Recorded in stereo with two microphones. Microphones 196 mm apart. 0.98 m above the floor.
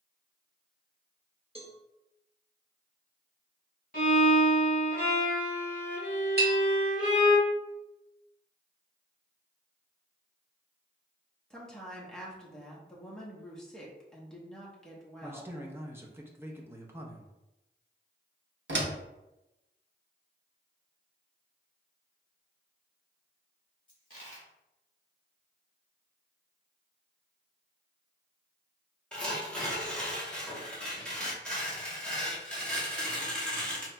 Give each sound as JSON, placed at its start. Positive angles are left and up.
{"t": 1.6, "sound": "a cowbell", "side_deg": -30, "distance_m": 0.5}
{"t": 3.9, "sound": "a violin", "side_deg": 45, "distance_m": 1.6}
{"t": 6.4, "sound": "a bell", "side_deg": -55, "distance_m": 1.1}
{"t": 11.5, "sound": "a woman speaking", "side_deg": 5, "distance_m": 1.0}
{"t": 15.2, "sound": "a man speaking", "side_deg": -10, "distance_m": 0.6}
{"t": 18.7, "sound": "a door slam", "side_deg": -80, "distance_m": 0.6}
{"t": 23.9, "sound": "a dropped coin", "side_deg": 45, "distance_m": 1.6}
{"t": 29.1, "sound": "tearing paper", "side_deg": 5, "distance_m": 1.0}